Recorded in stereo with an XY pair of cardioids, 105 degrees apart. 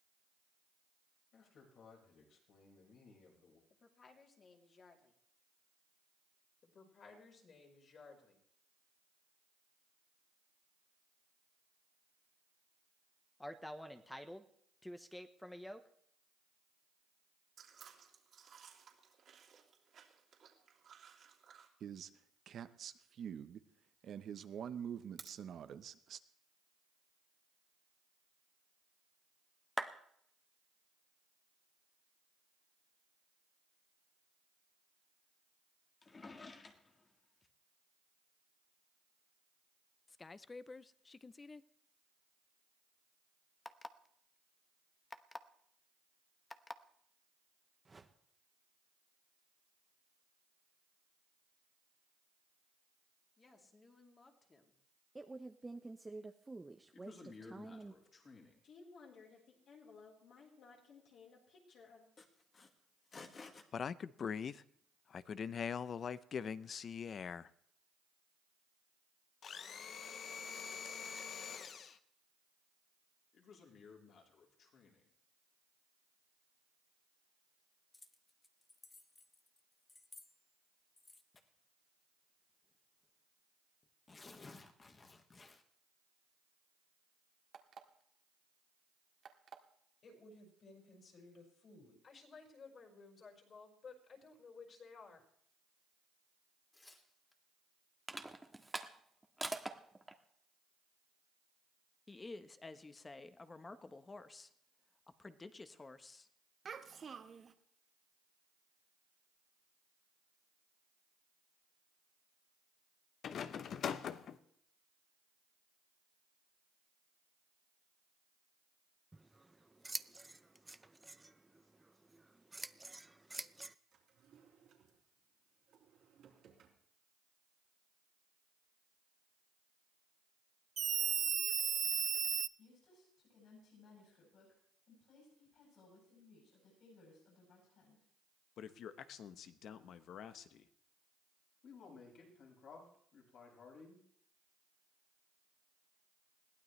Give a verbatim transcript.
After Pot had explained the meaning of the word, the proprietor's name is Yardley. The proprietor's name is Yardley. Art thou one entitled to escape from a yoke? His Cat's Fugue and his one-movement sonatas. Skyscrapers, she conceded. Yes, knew and loved him. It would have been considered a foolish waste of time. It was a mere matter of training. She wondered if the envelope might not contain a picture of... But I could breathe. I could inhale the life-giving sea air. It was a mere matter of training. It would have been considered a fool. I should like to go to my rooms, Archibald, but I don't know which they are. He is, as you say, a remarkable horse. A prodigious horse. Upton. Manuscript book and placed a pencil within reach of the fingers of the right hand. But if your excellency doubt my veracity... We will make it, Pencroft, replied Harding.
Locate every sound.
1.3 s a man speaking: 70° left, 5.5 m
3.7 s a woman speaking: 50° left, 3 m
6.6 s a woman speaking: 55° left, 4.5 m
13.4 s a man speaking: 15° left, 1.0 m
17.6 s chewing: 55° right, 3 m
21.8 s a man speaking: 55° right, 0.9 m
25.2 s a crack: 25° right, 2.5 m
29.8 s a clap: straight ahead, 1.2 m
36.0 s a drawer: 35° left, 1.6 m
40.1 s a man speaking: 30° left, 0.6 m
43.6 s an alarm clock: 25° left, 0.9 m
47.9 s a whoosh: 20° right, 1.2 m
53.4 s a woman speaking: 30° left, 2.5 m
55.1 s a woman speaking: 10° right, 0.9 m
56.9 s a man speaking: 40° left, 3.5 m
58.6 s a woman speaking: 70° left, 4 m
62.2 s sawing: 45° left, 1.7 m
63.7 s a man speaking: 50° left, 0.6 m
69.4 s a blender: 55° left, 0.8 m
73.3 s a man speaking: 60° left, 3.5 m
77.9 s keys jangling: 25° left, 1.1 m
81.3 s tearing paper: 35° left, 1.5 m
87.5 s an alarm clock: 50° right, 1.7 m
90.0 s a woman speaking: 55° left, 6 m
92.0 s a woman speaking: 50° left, 5 m
96.7 s tearing paper: 25° left, 3 m
98.1 s crushing: 5° right, 1.4 m
102.1 s a woman speaking: 30° left, 1.1 m
106.7 s a child speaking: 35° right, 1.3 m
113.2 s a rattle: 60° left, 0.8 m
119.1 s scissors: 10° right, 0.5 m
123.9 s a drawer: 65° right, 3.5 m
130.8 s a scream: 45° right, 0.8 m
132.6 s a woman speaking: 65° left, 9 m
138.6 s a man speaking: 70° left, 1.0 m
141.6 s a man speaking: 65° left, 6 m